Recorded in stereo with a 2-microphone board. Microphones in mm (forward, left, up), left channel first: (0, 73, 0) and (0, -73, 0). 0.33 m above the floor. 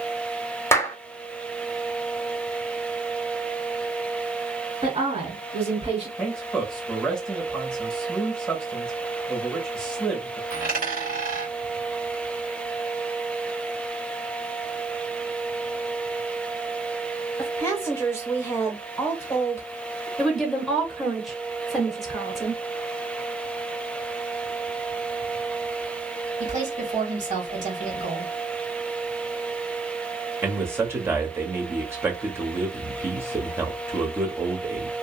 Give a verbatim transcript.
But I was impatient. Hank's hoofs were resting upon some smooth substance over which he slid. Of passengers we had, all told, it would give them all courage, said Missus Carleton. He placed before himself a definite goal. And with such a diet they may be expected to live in peace and health to a good old age.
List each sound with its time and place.
0.7 s a clap: 20° left (ahead or behind), 0.8 m
4.8 s a woman speaking: 40° right (ahead or behind), 1.9 m
6.2 s a man speaking: 5° left (ahead or behind), 1.1 m
10.5 s a dropped coin: 80° right, 2.0 m
17.4 s a woman speaking: 20° left (ahead or behind), 1.3 m
20.2 s a woman speaking: centre (ahead or behind), 1.0 m
26.4 s a woman speaking: 55° right (ahead or behind), 1.9 m
30.4 s a man speaking: 15° right (ahead or behind), 0.8 m